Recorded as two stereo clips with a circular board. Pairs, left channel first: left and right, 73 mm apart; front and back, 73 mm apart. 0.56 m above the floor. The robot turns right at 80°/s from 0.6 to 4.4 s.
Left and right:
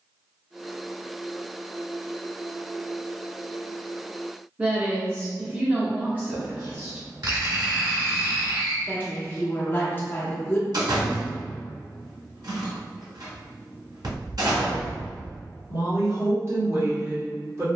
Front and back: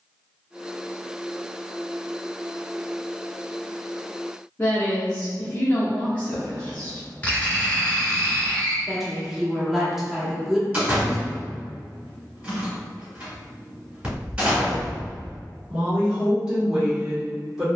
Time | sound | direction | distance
4.6 | a woman speaking | 40° right | 0.7 m
6.3 | writing | 70° right | 1.4 m
8.9 | a woman speaking | 100° left | 0.8 m
10.7 | a door slam | 105° right | 1.8 m
15.7 | a woman speaking | 100° right | 1.6 m